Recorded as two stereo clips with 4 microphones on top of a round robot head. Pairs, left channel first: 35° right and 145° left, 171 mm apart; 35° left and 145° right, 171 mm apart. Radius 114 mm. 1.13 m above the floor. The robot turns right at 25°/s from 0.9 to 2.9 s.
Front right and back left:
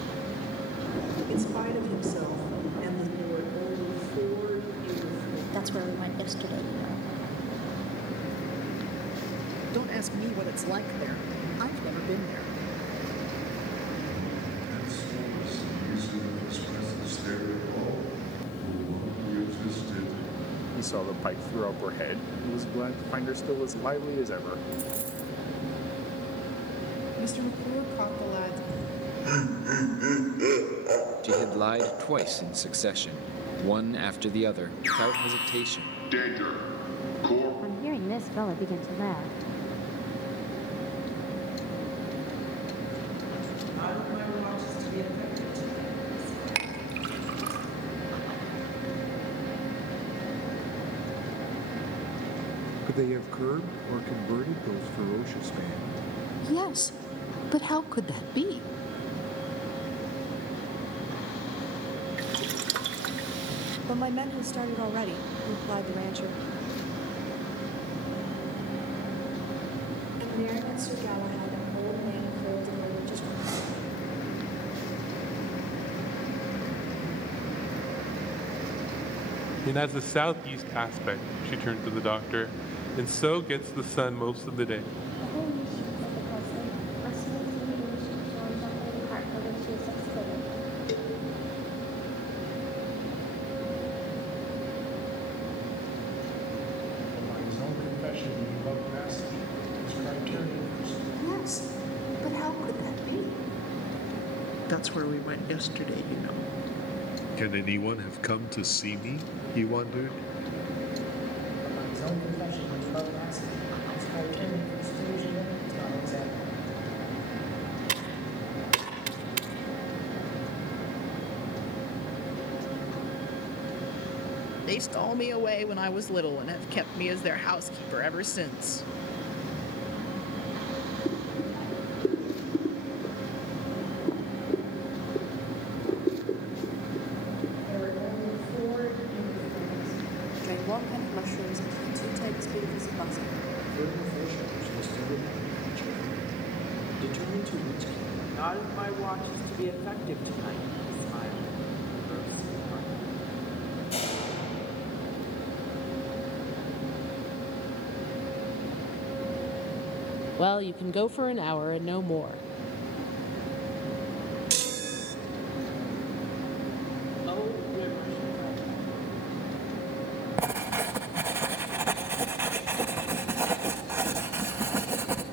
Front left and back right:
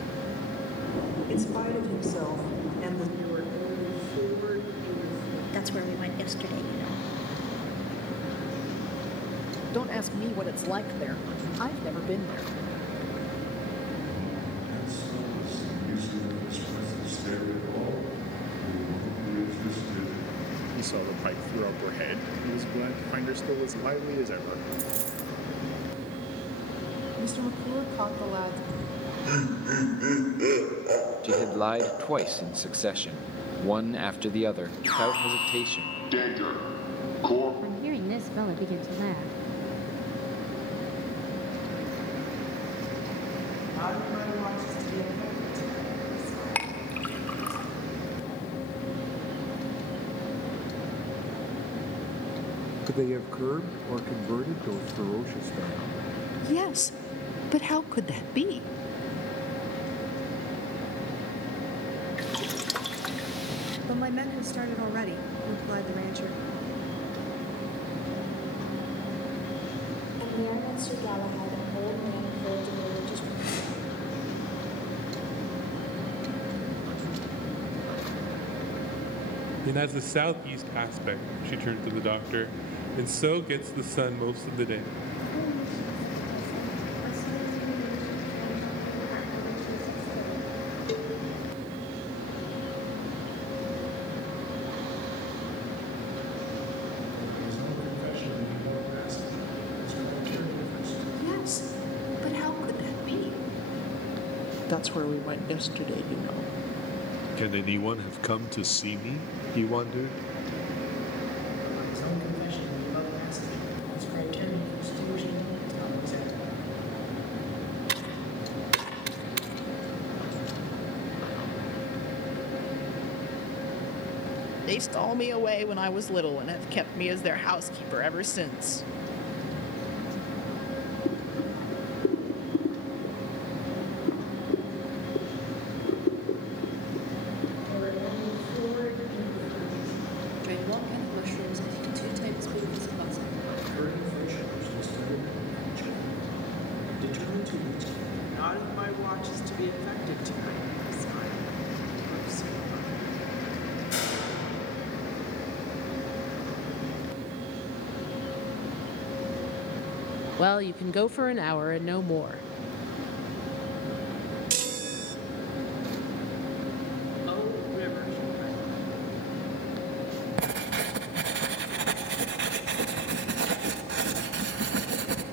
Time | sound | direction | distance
1.3 | a woman speaking | 85° left | 6 m
3.2 | a woman speaking | 165° right | 3.5 m
5.5 | a woman speaking | 75° left | 3 m
9.7 | a woman speaking | 120° left | 1.6 m
14.1 | a man speaking | 170° left | 9 m
20.8 | a man speaking | 110° right | 1.0 m
24.7 | a dropped coin | 140° right | 0.9 m
27.2 | a woman speaking | 80° right | 2 m
28.7 | laughter | straight behind | 3.5 m
31.2 | a man speaking | 135° left | 0.8 m
34.8 | an alarm | 25° right | 3.5 m
37.6 | a woman speaking | 115° right | 0.7 m
43.7 | a woman speaking | 110° left | 9.5 m
46.5 | a clink | 115° left | 3 m
52.9 | a man speaking | 140° left | 0.9 m
56.4 | a woman speaking | 20° left | 0.7 m
62.2 | boiling | 125° left | 0.9 m
63.9 | a woman speaking | 165° right | 1.6 m
70.2 | a woman speaking | 100° left | 5 m
73.3 | a whoosh | 70° left | 5.5 m
79.7 | a man speaking | 120° right | 1.1 m
85.2 | a woman speaking | 50° left | 4 m
90.9 | a cowbell | 20° right | 1.6 m
97.2 | a man speaking | 135° right | 9 m
101.1 | a woman speaking | 35° left | 4 m
104.7 | a woman speaking | 25° right | 1.5 m
107.4 | a man speaking | 15° right | 0.8 m
111.6 | a man speaking | 40° left | 8 m
117.9 | typing on a keyboard | 175° right | 2 m
124.7 | a man speaking | 5° right | 0.5 m
131.1 | boiling | 30° left | 2.5 m
137.7 | a woman speaking | 50° left | 8 m
140.4 | a woman speaking | 110° right | 3.5 m
143.6 | a man speaking | 160° right | 4 m
148.3 | a woman speaking | 45° left | 3.5 m
153.9 | a door slam | 20° left | 5.5 m
160.4 | a woman speaking | 15° left | 0.6 m
164.5 | a chime | 175° left | 1.4 m
167.3 | a man speaking | 25° left | 4 m
170.4 | writing | 140° right | 2.0 m